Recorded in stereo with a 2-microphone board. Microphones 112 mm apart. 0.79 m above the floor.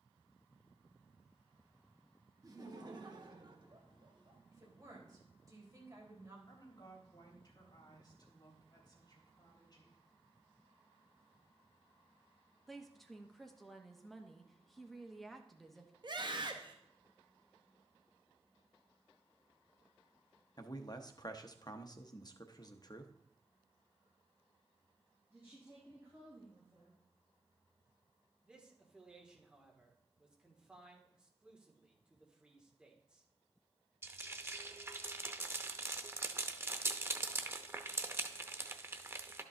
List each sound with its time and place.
2.4 s laughter: 35° right (ahead or behind), 1.3 m; by 4.4 s 50° right (ahead or behind), 1.8 m
4.5 s a woman speaking: 30° right (ahead or behind), 3.5 m
6.5 s a woman speaking: 40° left (ahead or behind), 3.5 m
12.7 s a woman speaking: centre (ahead or behind), 0.9 m
16.0 s a scream: 45° right (ahead or behind), 0.8 m
20.6 s a man speaking: 40° left (ahead or behind), 0.7 m
25.3 s a woman speaking: 20° right (ahead or behind), 3.5 m
28.4 s a man speaking: 10° right (ahead or behind), 1.8 m
34.0 s frying: 25° right (ahead or behind), 0.7 m